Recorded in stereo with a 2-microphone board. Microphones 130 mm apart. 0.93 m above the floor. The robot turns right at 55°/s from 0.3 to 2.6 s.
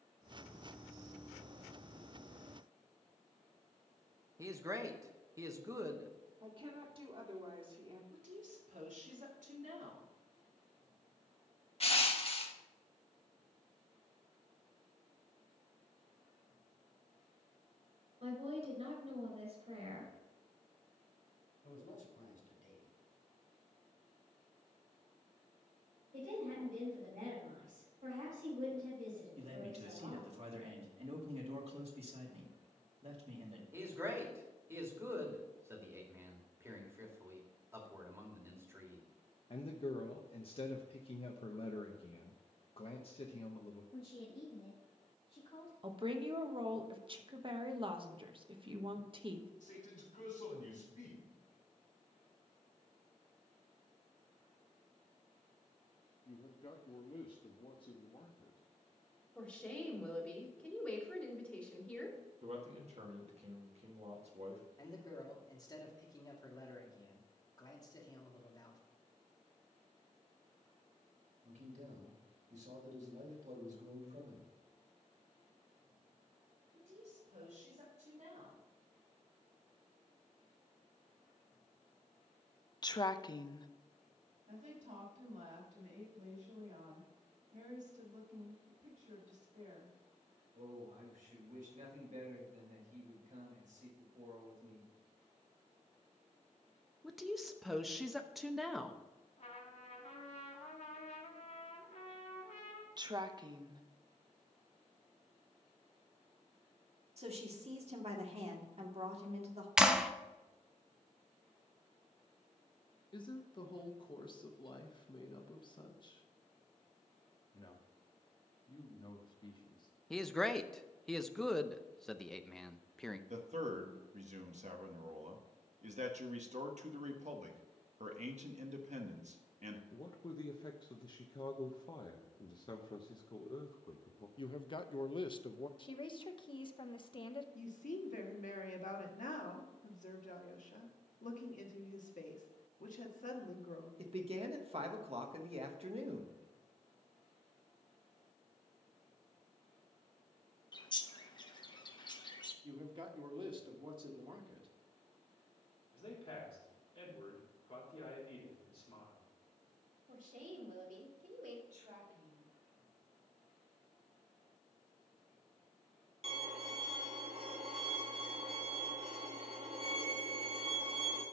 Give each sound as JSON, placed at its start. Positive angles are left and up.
{"t": 4.4, "sound": "a man speaking", "side_deg": -25, "distance_m": 1.0}
{"t": 6.4, "sound": "a woman speaking", "side_deg": -40, "distance_m": 2.0}
{"t": 8.1, "sound": "a woman speaking", "side_deg": -75, "distance_m": 3.0}
{"t": 11.8, "sound": "crushing", "side_deg": 50, "distance_m": 1.0}
{"t": 18.2, "sound": "a woman speaking", "side_deg": -55, "distance_m": 5.0}
{"t": 21.6, "sound": "a man speaking", "side_deg": 85, "distance_m": 3.5}
{"t": 26.1, "sound": "a woman speaking", "side_deg": -85, "distance_m": 5.0}
{"t": 29.4, "sound": "a man speaking", "side_deg": -55, "distance_m": 2.5}
{"t": 33.7, "sound": "a man speaking", "side_deg": -20, "distance_m": 2.0}
{"t": 39.5, "sound": "a man speaking", "side_deg": 45, "distance_m": 0.8}
{"t": 43.9, "sound": "a woman speaking", "side_deg": 40, "distance_m": 1.5}
{"t": 45.8, "sound": "a woman speaking", "side_deg": -40, "distance_m": 1.0}
{"t": 49.6, "sound": "a man speaking", "side_deg": 80, "distance_m": 3.5}
{"t": 56.2, "sound": "a man speaking", "side_deg": 40, "distance_m": 1.0}
{"t": 59.4, "sound": "a woman speaking", "side_deg": 10, "distance_m": 2.5}
{"t": 62.4, "sound": "a man speaking", "side_deg": -55, "distance_m": 1.7}
{"t": 64.8, "sound": "a man speaking", "side_deg": 30, "distance_m": 2.0}
{"t": 71.4, "sound": "a man speaking", "side_deg": -70, "distance_m": 3.5}
{"t": 76.7, "sound": "a woman speaking", "side_deg": -80, "distance_m": 3.5}
{"t": 82.8, "sound": "a woman speaking", "side_deg": 30, "distance_m": 0.5}
{"t": 84.5, "sound": "a woman speaking", "side_deg": -70, "distance_m": 4.5}
{"t": 90.5, "sound": "a man speaking", "side_deg": -80, "distance_m": 5.0}
{"t": 97.0, "sound": "a woman speaking", "side_deg": 0, "distance_m": 0.6}
{"t": 99.4, "sound": "a trumpet", "side_deg": 60, "distance_m": 1.5}
{"t": 103.0, "sound": "a woman speaking", "side_deg": -35, "distance_m": 0.8}
{"t": 107.2, "sound": "a woman speaking", "side_deg": -55, "distance_m": 1.8}
{"t": 109.8, "sound": "a clap", "side_deg": -5, "distance_m": 0.8}
{"t": 113.1, "sound": "a woman speaking", "side_deg": 35, "distance_m": 1.1}
{"t": 117.5, "sound": "a man speaking", "side_deg": 35, "distance_m": 1.5}
{"t": 120.1, "sound": "a man speaking", "side_deg": 5, "distance_m": 0.6}
{"t": 123.3, "sound": "a man speaking", "side_deg": -65, "distance_m": 1.2}
{"t": 129.9, "sound": "a man speaking", "side_deg": 35, "distance_m": 0.8}
{"t": 134.4, "sound": "a man speaking", "side_deg": 40, "distance_m": 0.6}
{"t": 135.8, "sound": "a woman speaking", "side_deg": 40, "distance_m": 0.8}
{"t": 137.6, "sound": "a woman speaking", "side_deg": 75, "distance_m": 1.5}
{"t": 144.0, "sound": "a man speaking", "side_deg": -50, "distance_m": 1.1}
{"t": 150.7, "sound": "a bird", "side_deg": 35, "distance_m": 0.7}
{"t": 152.6, "sound": "a man speaking", "side_deg": -40, "distance_m": 1.6}
{"t": 155.9, "sound": "a man speaking", "side_deg": 45, "distance_m": 4.0}
{"t": 160.1, "sound": "a woman speaking", "side_deg": -80, "distance_m": 2.5}
{"t": 161.7, "sound": "a woman speaking", "side_deg": -80, "distance_m": 3.0}
{"t": 166.2, "sound": "a violin", "side_deg": -60, "distance_m": 1.3}